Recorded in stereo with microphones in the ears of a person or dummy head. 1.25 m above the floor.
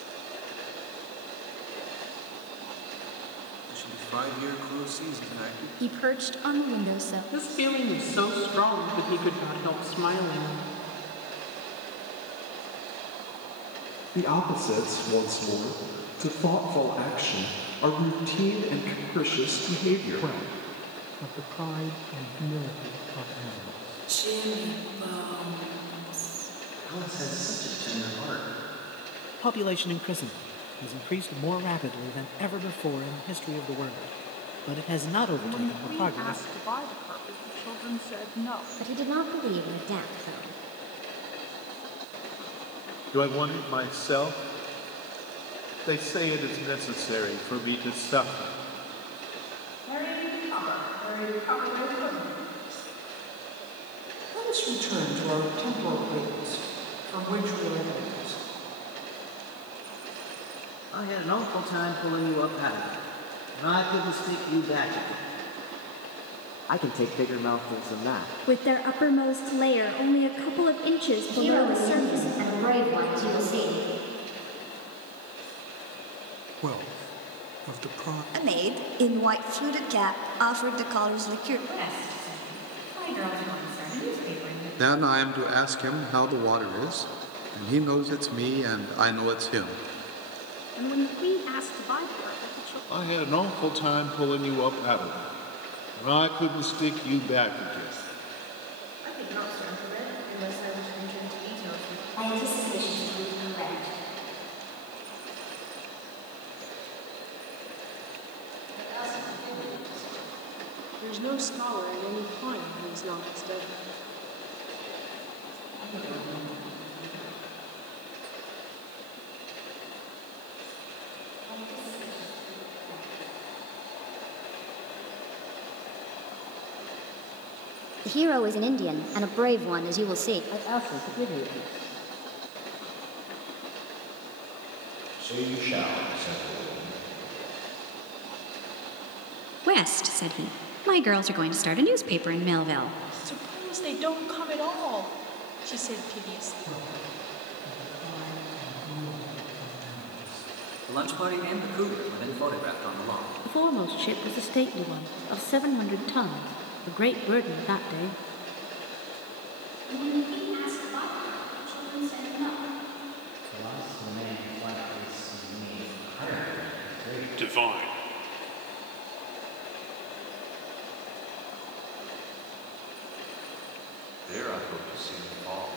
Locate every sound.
3.7 s a man speaking: 70° right (ahead or behind), 2 m; by 5.7 s 75° right (ahead or behind), 2 m
5.8 s a woman speaking: 55° right (ahead or behind), 0.9 m
7.3 s a woman speaking: 80° left, 2.5 m
14.1 s a man speaking: 50° left (ahead or behind), 1.8 m
20.2 s a man speaking: centre (ahead or behind), 1.0 m
24.1 s a woman speaking: 85° right, 3.5 m
26.9 s a man speaking: 10° left (ahead or behind), 3.5 m
29.4 s a man speaking: 35° left (ahead or behind), 0.6 m
35.4 s a woman speaking: 10° left (ahead or behind), 1.0 m
38.8 s a woman speaking: 70° right (ahead or behind), 0.9 m
43.1 s a man speaking: 20° left (ahead or behind), 1.4 m
49.9 s a woman speaking: 25° left (ahead or behind), 7 m
54.3 s a woman speaking: 30° right (ahead or behind), 4.5 m
60.9 s a man speaking: 60° left (ahead or behind), 1.7 m
66.7 s a man speaking: 60° left (ahead or behind), 0.9 m
68.5 s a woman speaking: 50° left (ahead or behind), 0.7 m
71.3 s a woman speaking: 55° right (ahead or behind), 6.5 m
76.6 s a man speaking: 65° right (ahead or behind), 0.8 m
78.3 s a woman speaking: 70° right (ahead or behind), 1.4 m
81.7 s a woman speaking: 20° right (ahead or behind), 6.5 m
84.8 s a man speaking: 50° right (ahead or behind), 0.7 m
90.8 s a woman speaking: 65° left (ahead or behind), 1.4 m
92.9 s a man speaking: 35° left (ahead or behind), 1.2 m
99.0 s a woman speaking: 50° right (ahead or behind), 4.5 m
102.2 s a woman speaking: 10° left (ahead or behind), 10 m
108.8 s a man speaking: 40° right (ahead or behind), 9 m
111.0 s a woman speaking: 35° right (ahead or behind), 2 m
115.8 s a man speaking: 40° right (ahead or behind), 6 m
121.5 s a woman speaking: 25° right (ahead or behind), 4.5 m
128.1 s a woman speaking: 10° right (ahead or behind), 0.6 m
130.5 s a man speaking: 25° left (ahead or behind), 1.3 m
135.2 s a man speaking: 30° right (ahead or behind), 7.5 m
139.7 s a woman speaking: 40° right (ahead or behind), 0.7 m
143.2 s a woman speaking: 5° right (ahead or behind), 1.9 m
146.7 s a man speaking: 70° right (ahead or behind), 9 m
150.9 s a man speaking: 75° right (ahead or behind), 3 m
153.4 s a woman speaking: 60° left (ahead or behind), 1.2 m
159.9 s a woman speaking: 40° right (ahead or behind), 8 m
163.5 s a man speaking: 60° right (ahead or behind), 6 m
167.4 s a man speaking: 40° right (ahead or behind), 1.0 m
174.3 s a man speaking: 10° right (ahead or behind), 3.5 m